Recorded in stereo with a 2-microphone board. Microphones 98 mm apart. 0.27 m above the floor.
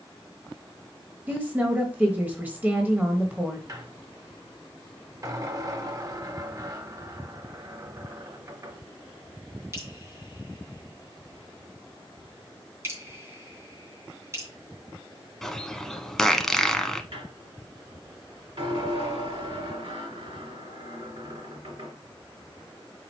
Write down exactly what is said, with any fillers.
Two snowed-up figures were standing on the porch.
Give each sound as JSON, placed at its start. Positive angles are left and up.
{"t": 1.3, "sound": "a woman speaking", "side_deg": -15, "distance_m": 1.1}
{"t": 3.7, "sound": "a squeak", "side_deg": -35, "distance_m": 1.0}
{"t": 9.7, "sound": "dripping", "side_deg": -25, "distance_m": 2.5}
{"t": 15.4, "sound": "a bird", "side_deg": 5, "distance_m": 0.7}
{"t": 17.1, "sound": "a squeak", "side_deg": -70, "distance_m": 2.0}